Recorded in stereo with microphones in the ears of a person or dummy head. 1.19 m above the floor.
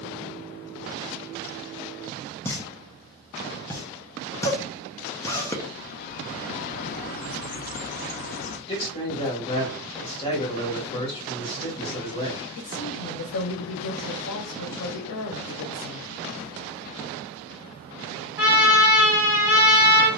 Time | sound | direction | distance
2.5 | a pop | 15° left (ahead or behind) | 0.8 m
5.8 | a bird | 50° left (ahead or behind) | 0.6 m
8.7 | a man speaking | 30° left (ahead or behind) | 1.4 m
12.6 | a woman speaking | 70° left (ahead or behind) | 0.8 m
18.4 | a trumpet | 15° right (ahead or behind) | 1.8 m